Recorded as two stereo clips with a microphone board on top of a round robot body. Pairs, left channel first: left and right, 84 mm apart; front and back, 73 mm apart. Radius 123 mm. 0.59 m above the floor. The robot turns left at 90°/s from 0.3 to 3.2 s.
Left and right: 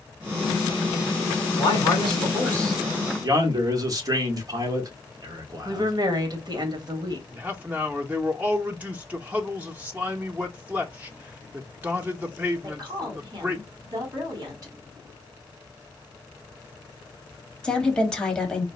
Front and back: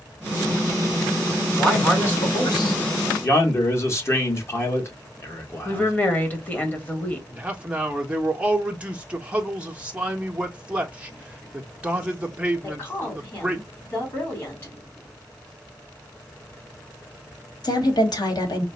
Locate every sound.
1.6 s a man speaking: 105° left, 2 m; by 2.8 s 5° right, 2 m
3.2 s a man speaking: 50° right, 1.2 m
5.7 s a woman speaking: 65° right, 1.4 m
7.3 s a man speaking: 125° right, 0.8 m
12.6 s a woman speaking: 50° right, 3 m
17.6 s a woman speaking: 10° left, 1.3 m